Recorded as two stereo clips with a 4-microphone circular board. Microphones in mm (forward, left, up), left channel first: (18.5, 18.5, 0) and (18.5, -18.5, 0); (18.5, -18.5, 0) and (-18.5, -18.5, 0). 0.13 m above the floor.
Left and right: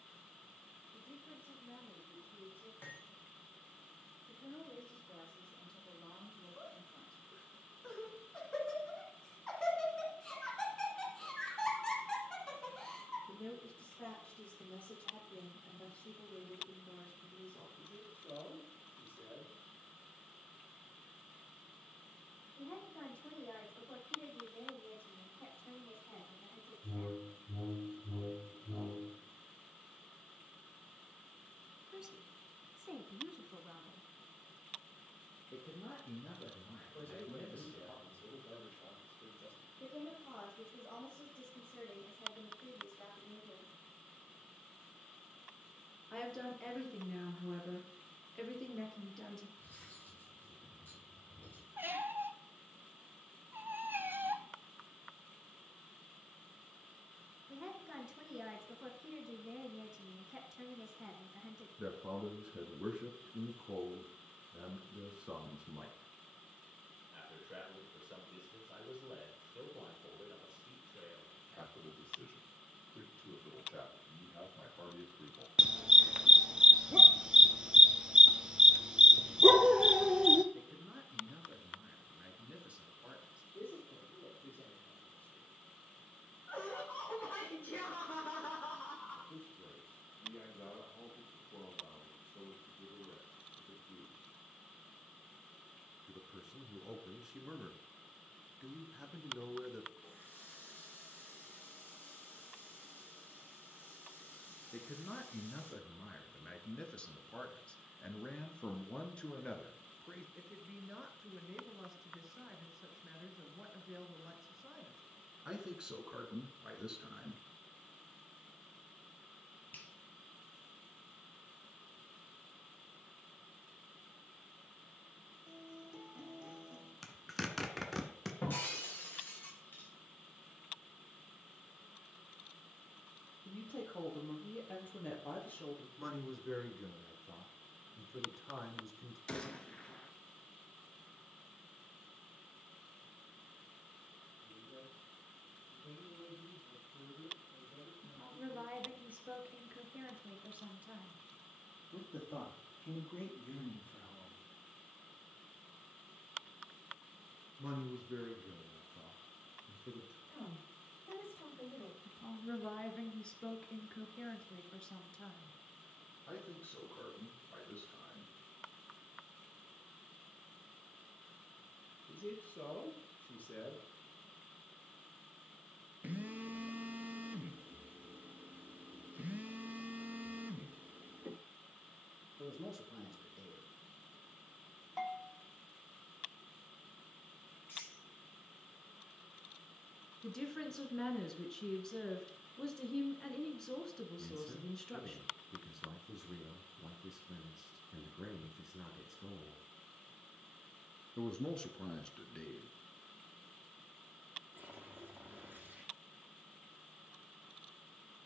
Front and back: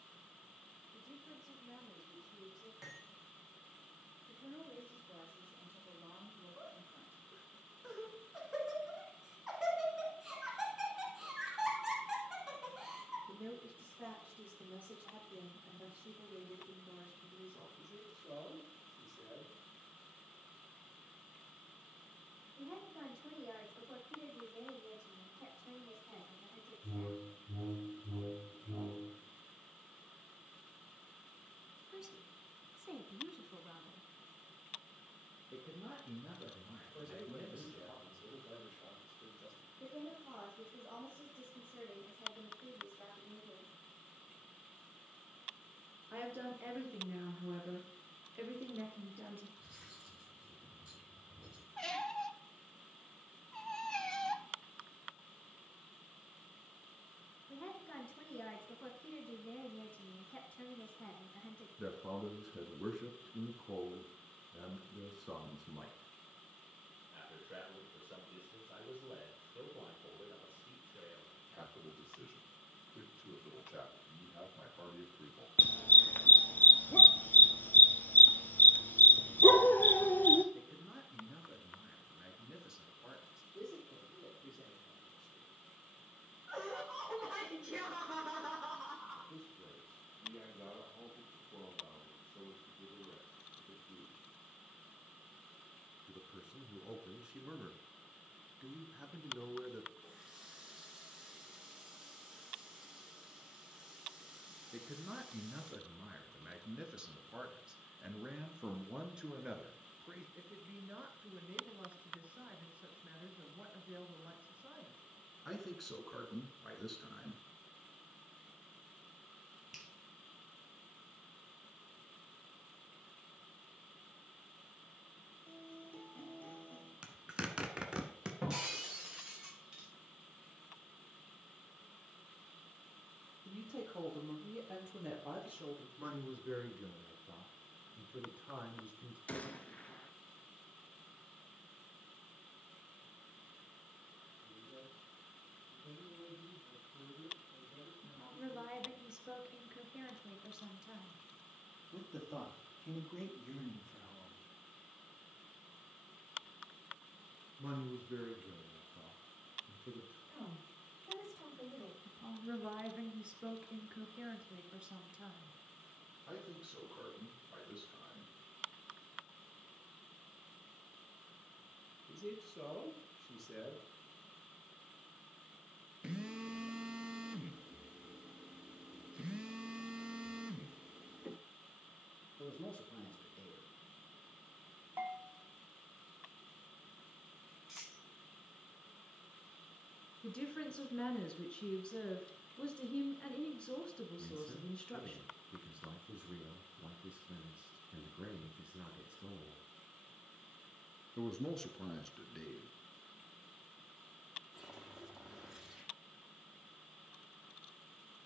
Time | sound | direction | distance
0.9 | a woman speaking | 105° left | 4.5 m
2.8 | cutlery clinking | 105° left | 3.5 m
4.3 | a woman speaking | 155° left | 4 m
6.6 | laughter | 125° left | 1.7 m
13.3 | a woman speaking | 130° left | 5 m
17.8 | a man speaking | 105° left | 5.5 m
22.6 | a woman speaking | 120° left | 6 m
26.8 | a whoosh | 175° left | 3 m
31.9 | a woman speaking | 130° right | 1.2 m
35.5 | a man speaking | 130° left | 2.5 m
36.9 | a man speaking | 115° left | 5.5 m
39.8 | a woman speaking | 125° left | 3.5 m
46.1 | a woman speaking | 165° left | 3 m
49.6 | cutlery clinking | 115° left | 7 m
51.8 | a squeak | 70° right | 0.6 m
57.5 | a woman speaking | 25° right | 2 m
61.8 | a man speaking | 95° right | 1.4 m
67.1 | a man speaking | 150° right | 3 m
71.3 | a man speaking | 130° left | 5 m
75.6 | a dog barking | 25° right | 0.7 m
80.5 | a man speaking | 120° right | 2.0 m
83.5 | a man speaking | 100° left | 4.5 m
86.5 | laughter | 115° left | 7.5 m
89.2 | a man speaking | 95° left | 3 m
96.1 | a man speaking | 150° right | 1.2 m
100.0 | a running tap | 110° left | 3 m
104.7 | a man speaking | 130° left | 1.4 m
110.3 | a woman speaking | 160° right | 1.6 m
115.5 | a man speaking | 80° right | 1.6 m
119.7 | a finger snap | 100° left | 2.5 m
125.5 | a guitar | 35° right | 3 m
127.0 | a zipper | 175° left | 1.3 m
128.4 | breaking glass | 115° left | 4 m
133.4 | a woman speaking | 120° left | 3.5 m
136.0 | a man speaking | straight behind | 2.0 m
139.3 | a gunshot | 35° left | 1.0 m
144.4 | a man speaking | 145° left | 5 m
148.0 | a woman speaking | 115° right | 1.9 m
151.9 | a man speaking | 80° left | 2.5 m
157.6 | a man speaking | 140° right | 2 m
160.3 | a woman speaking | 105° left | 7 m
162.1 | a woman speaking | 135° left | 1.4 m
166.3 | a man speaking | 120° left | 4.5 m
172.1 | a man speaking | 90° left | 2.5 m
176.0 | a phone buzzing | 115° right | 0.6 m
182.4 | a man speaking | 20° right | 2 m
185.0 | a bell | straight behind | 0.8 m
187.7 | a dropped coin | 105° left | 4 m
190.2 | a woman speaking | 30° left | 1.7 m
194.2 | a man speaking | 170° right | 1.4 m
201.2 | a man speaking | 60° left | 1.1 m
204.5 | a whoosh | 105° right | 2.5 m